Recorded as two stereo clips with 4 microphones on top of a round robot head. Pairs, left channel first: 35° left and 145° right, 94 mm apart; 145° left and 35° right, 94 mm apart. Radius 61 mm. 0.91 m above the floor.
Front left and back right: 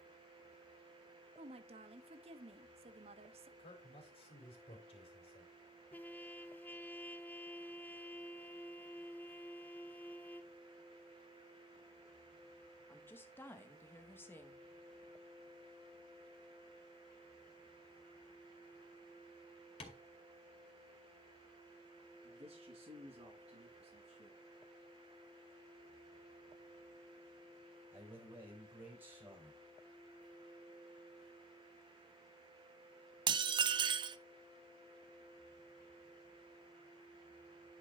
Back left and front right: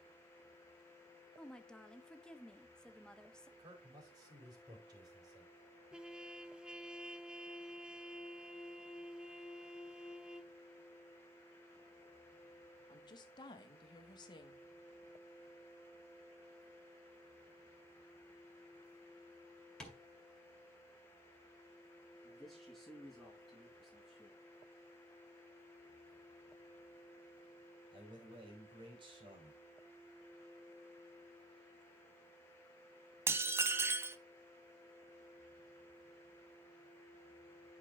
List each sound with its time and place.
1.4 s a woman speaking: 135° right, 1.0 m
3.6 s a man speaking: 10° left, 3.5 m
5.9 s a trumpet: 25° left, 0.7 m
12.9 s a woman speaking: 105° left, 1.5 m
19.8 s tapping: 60° left, 2 m
22.2 s a man speaking: 125° right, 7 m
27.9 s a man speaking: 75° right, 4 m
33.3 s dishes clattering: 105° right, 0.6 m